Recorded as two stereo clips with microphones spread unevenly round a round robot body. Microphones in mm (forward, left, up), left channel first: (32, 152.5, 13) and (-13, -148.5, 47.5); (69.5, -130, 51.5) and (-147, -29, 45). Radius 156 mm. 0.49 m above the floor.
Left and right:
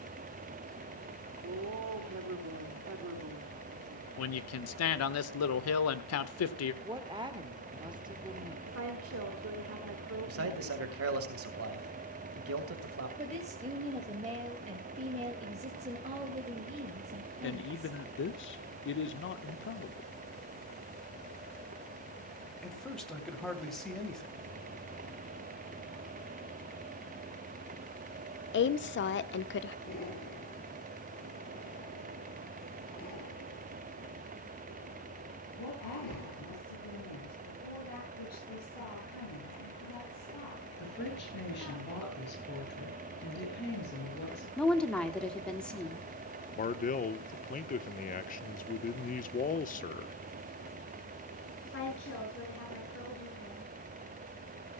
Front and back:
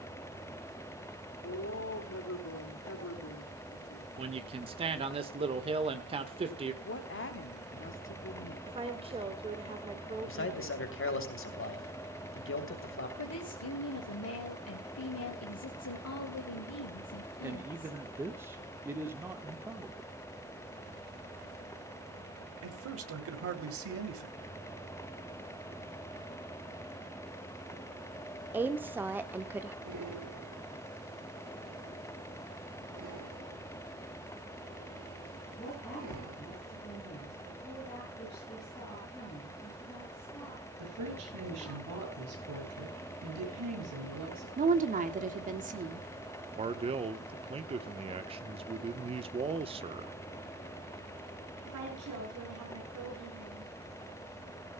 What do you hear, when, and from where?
1.4 s a woman speaking: 45° right, 5.5 m
4.2 s a man speaking: 90° left, 1.2 m
6.8 s a woman speaking: 20° right, 1.8 m
8.7 s a woman speaking: 145° right, 2.5 m
10.2 s a man speaking: 55° right, 2.5 m
13.2 s a woman speaking: 30° right, 2 m
17.4 s a man speaking: 80° left, 1.0 m
22.6 s a man speaking: 170° left, 2.5 m
28.5 s a woman speaking: 80° left, 0.9 m
29.9 s breathing: 140° left, 4 m
35.6 s a woman speaking: 60° left, 8 m
40.8 s a woman speaking: 135° left, 8.5 m
44.6 s a woman speaking: 155° left, 1.5 m
46.6 s a man speaking: 110° left, 0.9 m
51.6 s a woman speaking: 130° left, 9 m